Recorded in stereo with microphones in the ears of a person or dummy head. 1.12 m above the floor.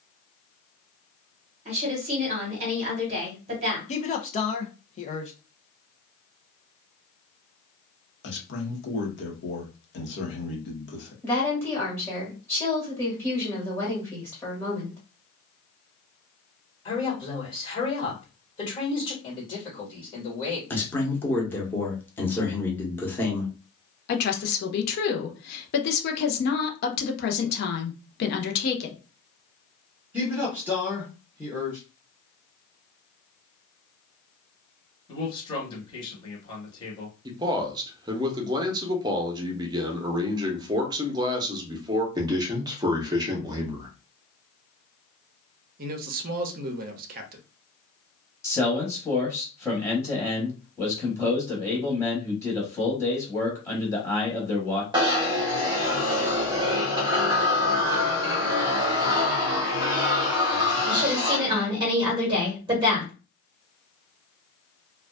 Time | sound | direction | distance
1.6 | a woman speaking | 35° right (ahead or behind) | 1.2 m
3.9 | a man speaking | 35° left (ahead or behind) | 0.5 m
8.2 | a man speaking | 60° left (ahead or behind) | 0.9 m
11.2 | a woman speaking | 10° left (ahead or behind) | 1.4 m
16.9 | a woman speaking | 25° left (ahead or behind) | 1.5 m
19.2 | a man speaking | 25° left (ahead or behind) | 1.4 m
20.7 | a man speaking | 10° left (ahead or behind) | 0.8 m
24.1 | a woman speaking | 50° left (ahead or behind) | 0.7 m
30.1 | a man speaking | 10° right (ahead or behind) | 0.9 m
35.1 | a man speaking | 25° left (ahead or behind) | 1.0 m
37.2 | a man speaking | 20° right (ahead or behind) | 0.6 m
42.1 | a man speaking | 25° right (ahead or behind) | 0.7 m
45.8 | a man speaking | 45° right (ahead or behind) | 0.5 m
48.4 | a man speaking | 15° left (ahead or behind) | 0.8 m
54.9 | a zipper | 25° right (ahead or behind) | 0.8 m
60.9 | a woman speaking | 30° right (ahead or behind) | 1.2 m